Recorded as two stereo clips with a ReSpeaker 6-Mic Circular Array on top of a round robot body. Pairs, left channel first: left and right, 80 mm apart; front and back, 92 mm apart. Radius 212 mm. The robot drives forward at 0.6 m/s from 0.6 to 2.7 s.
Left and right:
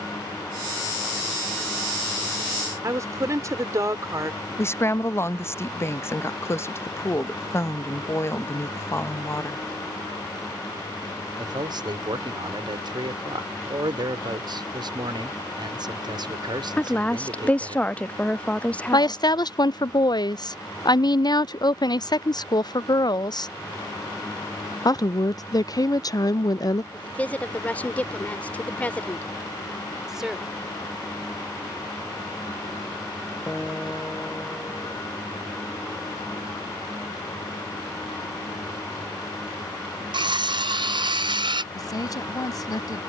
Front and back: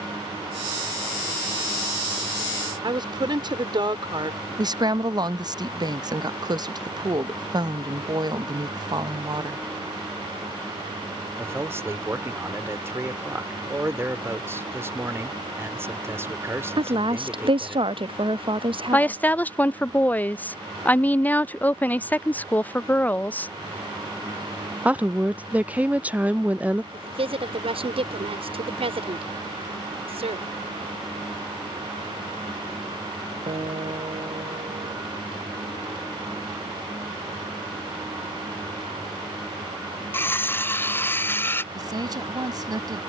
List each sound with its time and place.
2.8 s a woman speaking: 140° right
4.6 s a woman speaking: 145° left
11.4 s a man speaking: 115° right
16.8 s a woman speaking: 165° left
18.9 s a woman speaking: 70° left
24.9 s a woman speaking: 110° left
26.9 s a woman speaking: 165° left
30.1 s a woman speaking: 175° right
33.5 s a guitar: 160° left
40.1 s cutlery clinking: 70° right
41.7 s a woman speaking: 135° left